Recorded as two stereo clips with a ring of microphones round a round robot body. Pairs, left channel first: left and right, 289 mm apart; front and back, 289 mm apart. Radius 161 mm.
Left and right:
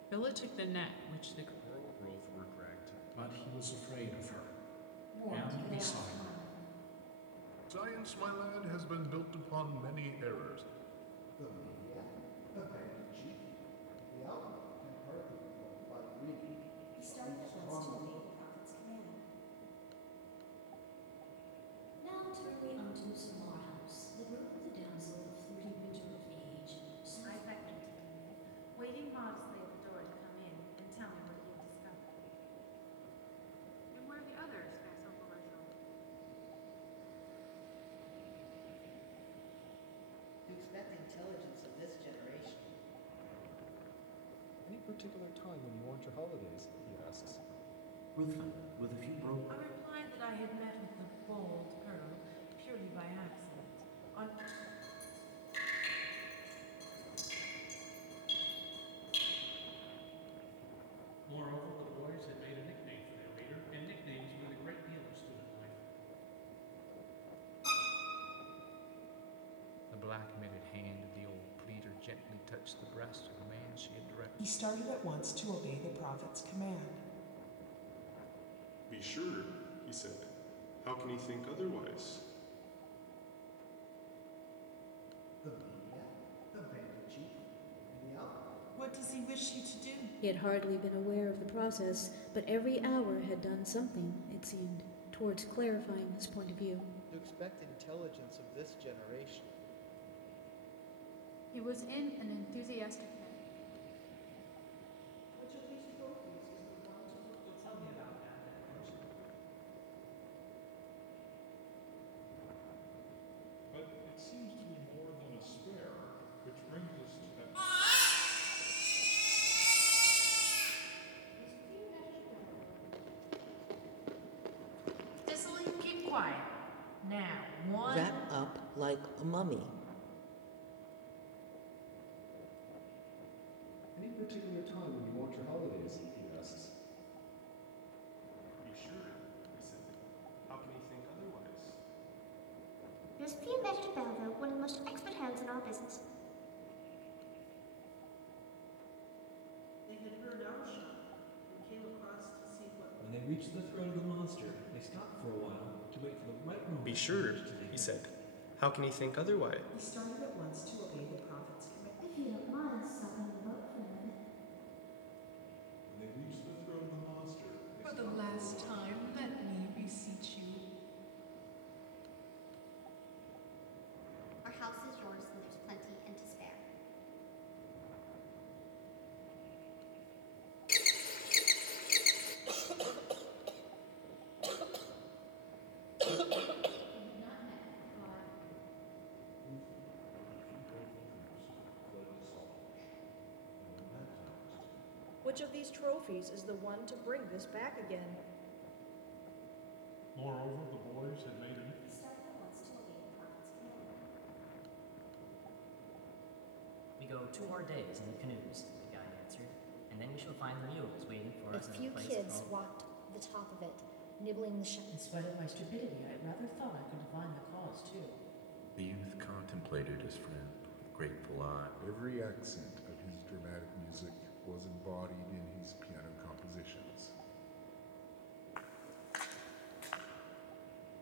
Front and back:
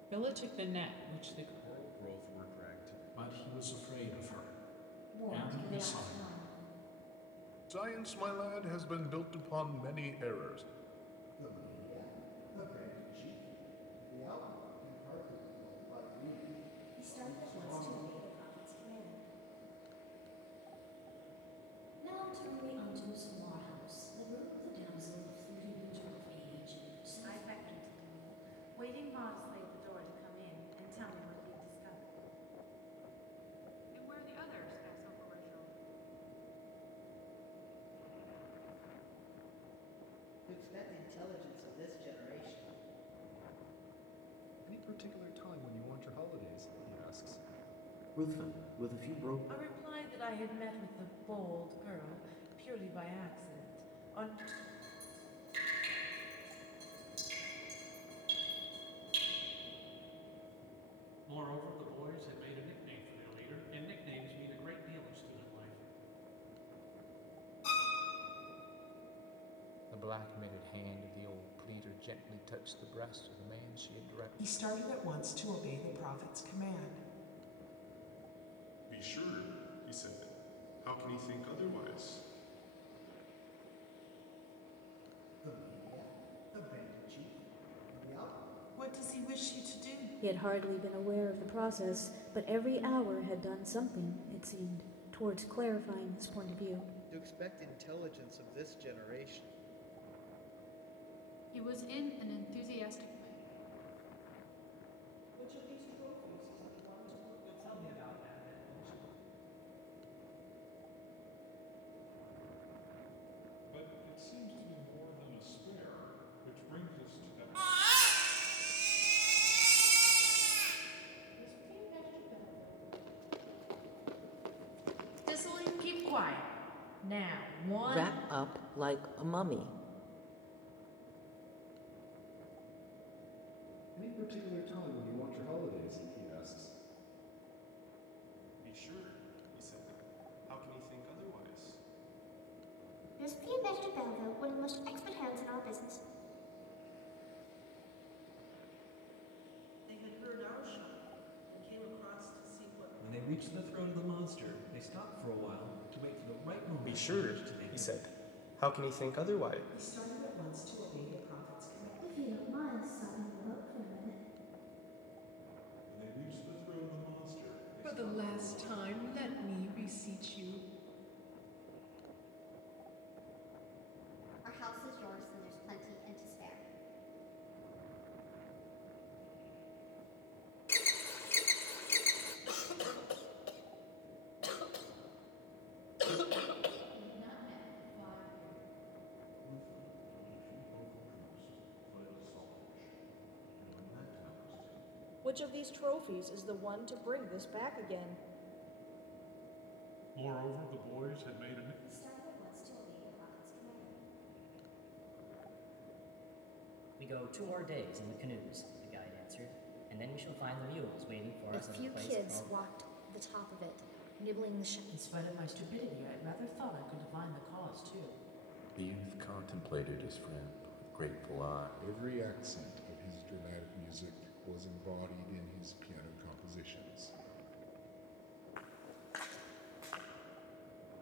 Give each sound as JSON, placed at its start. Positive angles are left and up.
{"t": 0.1, "sound": "a woman speaking", "azimuth_deg": 120, "distance_m": 1.2}
{"t": 1.6, "sound": "a man speaking", "azimuth_deg": 55, "distance_m": 1.9}
{"t": 3.1, "sound": "a man speaking", "azimuth_deg": 35, "distance_m": 3.5}
{"t": 5.1, "sound": "a woman speaking", "azimuth_deg": 85, "distance_m": 7.5}
{"t": 7.7, "sound": "a man speaking", "azimuth_deg": -90, "distance_m": 1.7}
{"t": 11.4, "sound": "a man speaking", "azimuth_deg": 55, "distance_m": 8.0}
{"t": 17.0, "sound": "a woman speaking", "azimuth_deg": 90, "distance_m": 8.0}
{"t": 22.0, "sound": "a woman speaking", "azimuth_deg": 130, "distance_m": 8.5}
{"t": 27.2, "sound": "a woman speaking", "azimuth_deg": 135, "distance_m": 3.0}
{"t": 33.9, "sound": "a woman speaking", "azimuth_deg": 10, "distance_m": 3.5}
{"t": 40.5, "sound": "a man speaking", "azimuth_deg": 85, "distance_m": 6.0}
{"t": 44.7, "sound": "a man speaking", "azimuth_deg": 25, "distance_m": 1.4}
{"t": 48.2, "sound": "a man speaking", "azimuth_deg": -105, "distance_m": 3.0}
{"t": 49.5, "sound": "a woman speaking", "azimuth_deg": -85, "distance_m": 2.0}
{"t": 54.4, "sound": "dripping", "azimuth_deg": 140, "distance_m": 8.5}
{"t": 61.3, "sound": "a man speaking", "azimuth_deg": 145, "distance_m": 3.5}
{"t": 67.6, "sound": "a violin", "azimuth_deg": 35, "distance_m": 6.5}
{"t": 69.9, "sound": "a man speaking", "azimuth_deg": -110, "distance_m": 1.2}
{"t": 74.4, "sound": "a woman speaking", "azimuth_deg": 20, "distance_m": 3.0}
{"t": 78.9, "sound": "a man speaking", "azimuth_deg": 20, "distance_m": 4.0}
{"t": 85.4, "sound": "a man speaking", "azimuth_deg": 150, "distance_m": 5.5}
{"t": 88.8, "sound": "a woman speaking", "azimuth_deg": 25, "distance_m": 3.0}
{"t": 90.2, "sound": "a woman speaking", "azimuth_deg": 105, "distance_m": 0.9}
{"t": 97.1, "sound": "a man speaking", "azimuth_deg": -150, "distance_m": 1.0}
{"t": 101.5, "sound": "a woman speaking", "azimuth_deg": 10, "distance_m": 1.4}
{"t": 105.4, "sound": "a woman speaking", "azimuth_deg": 145, "distance_m": 6.5}
{"t": 107.4, "sound": "a man speaking", "azimuth_deg": 85, "distance_m": 8.5}
{"t": 113.7, "sound": "a man speaking", "azimuth_deg": 45, "distance_m": 6.0}
{"t": 117.5, "sound": "a baby crying", "azimuth_deg": 165, "distance_m": 2.5}
{"t": 121.4, "sound": "a woman speaking", "azimuth_deg": 140, "distance_m": 7.5}
{"t": 122.9, "sound": "running footsteps", "azimuth_deg": -150, "distance_m": 3.5}
{"t": 125.3, "sound": "a woman speaking", "azimuth_deg": -110, "distance_m": 3.0}
{"t": 127.8, "sound": "a woman speaking", "azimuth_deg": -100, "distance_m": 0.9}
{"t": 134.0, "sound": "a man speaking", "azimuth_deg": 85, "distance_m": 5.5}
{"t": 138.6, "sound": "a man speaking", "azimuth_deg": 175, "distance_m": 2.5}
{"t": 143.2, "sound": "a woman speaking", "azimuth_deg": 0, "distance_m": 3.0}
{"t": 149.9, "sound": "a woman speaking", "azimuth_deg": 165, "distance_m": 5.5}
{"t": 153.0, "sound": "a man speaking", "azimuth_deg": 165, "distance_m": 4.0}
{"t": 156.8, "sound": "a man speaking", "azimuth_deg": 75, "distance_m": 1.1}
{"t": 159.7, "sound": "a woman speaking", "azimuth_deg": 55, "distance_m": 4.5}
{"t": 162.0, "sound": "a woman speaking", "azimuth_deg": 125, "distance_m": 3.5}
{"t": 165.9, "sound": "a man speaking", "azimuth_deg": 135, "distance_m": 9.0}
{"t": 167.8, "sound": "a woman speaking", "azimuth_deg": -120, "distance_m": 3.5}
{"t": 174.4, "sound": "a woman speaking", "azimuth_deg": 80, "distance_m": 3.0}
{"t": 180.7, "sound": "an alarm", "azimuth_deg": 75, "distance_m": 0.8}
{"t": 182.5, "sound": "a cough", "azimuth_deg": -25, "distance_m": 1.9}
{"t": 186.9, "sound": "a woman speaking", "azimuth_deg": 135, "distance_m": 6.5}
{"t": 189.4, "sound": "a man speaking", "azimuth_deg": 35, "distance_m": 8.5}
{"t": 195.2, "sound": "a woman speaking", "azimuth_deg": -125, "distance_m": 1.2}
{"t": 200.2, "sound": "a man speaking", "azimuth_deg": 165, "distance_m": 1.8}
{"t": 201.8, "sound": "a woman speaking", "azimuth_deg": 100, "distance_m": 10.0}
{"t": 207.0, "sound": "a man speaking", "azimuth_deg": -125, "distance_m": 2.5}
{"t": 211.5, "sound": "a woman speaking", "azimuth_deg": -145, "distance_m": 1.1}
{"t": 214.9, "sound": "a woman speaking", "azimuth_deg": 150, "distance_m": 2.5}
{"t": 218.8, "sound": "a man speaking", "azimuth_deg": -70, "distance_m": 1.7}
{"t": 221.8, "sound": "a man speaking", "azimuth_deg": -165, "distance_m": 1.3}
{"t": 228.6, "sound": "footsteps", "azimuth_deg": 60, "distance_m": 1.8}